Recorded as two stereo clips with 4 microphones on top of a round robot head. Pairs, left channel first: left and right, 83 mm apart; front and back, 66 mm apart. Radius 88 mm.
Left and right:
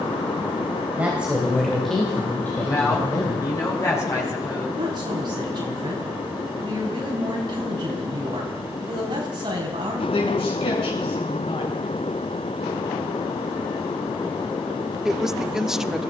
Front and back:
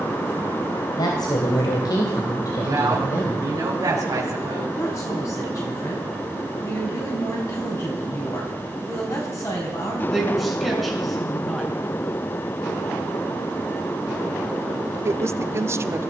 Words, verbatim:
That's where the murder came from, if you Mel, hadn't known. you know best, I suppose. That's so said, children. We are getting more intelligent than you are. For the left side of our... They were sketches in the night. It was the instrument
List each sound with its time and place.
0.9 s a woman speaking: 15° right, 3 m; by 3.5 s 45° left, 3.5 m
2.6 s a woman speaking: 145° left, 3.5 m
4.8 s a woman speaking: 50° right, 4.5 m
10.1 s a man speaking: 90° left, 7 m
15.1 s a woman speaking: 170° right, 1.0 m